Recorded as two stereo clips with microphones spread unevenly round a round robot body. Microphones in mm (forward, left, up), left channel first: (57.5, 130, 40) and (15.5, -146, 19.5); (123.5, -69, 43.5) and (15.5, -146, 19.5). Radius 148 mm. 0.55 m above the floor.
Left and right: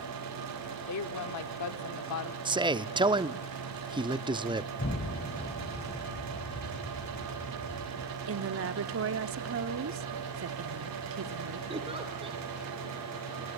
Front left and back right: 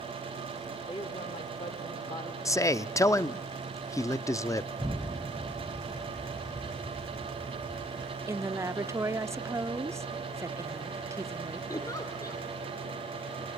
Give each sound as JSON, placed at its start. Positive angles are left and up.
{"t": 0.9, "sound": "a woman speaking", "azimuth_deg": 100, "distance_m": 1.3}
{"t": 2.5, "sound": "a man speaking", "azimuth_deg": -35, "distance_m": 0.8}
{"t": 4.8, "sound": "an explosion", "azimuth_deg": 140, "distance_m": 2.5}
{"t": 8.3, "sound": "a woman speaking", "azimuth_deg": -90, "distance_m": 1.0}
{"t": 11.7, "sound": "a giggle", "azimuth_deg": -25, "distance_m": 3.0}